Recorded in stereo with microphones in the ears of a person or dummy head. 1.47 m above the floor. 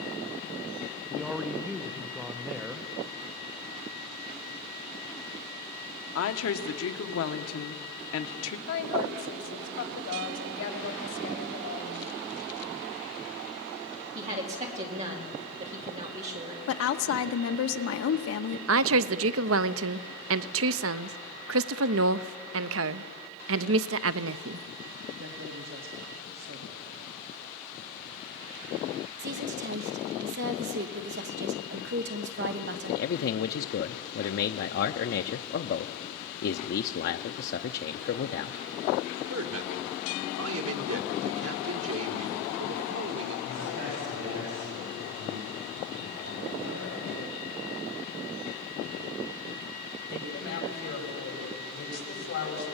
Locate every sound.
1.1 s a man speaking: 5° right (ahead or behind), 0.8 m
6.2 s a woman speaking: 85° left, 1.3 m
8.7 s a woman speaking: 85° left, 3 m
14.2 s a woman speaking: 35° right (ahead or behind), 3 m
16.7 s a woman speaking: 75° left (ahead or behind), 1.5 m
18.7 s a woman speaking: 75° right (ahead or behind), 0.6 m
25.2 s a man speaking: 70° right (ahead or behind), 2.5 m
29.2 s a woman speaking: 55° right (ahead or behind), 1.4 m
32.9 s a man speaking: 55° left (ahead or behind), 0.7 m
39.3 s a man speaking: 85° right, 1.9 m
43.5 s a man speaking: 80° right, 8 m
50.1 s a woman speaking: 70° left (ahead or behind), 8 m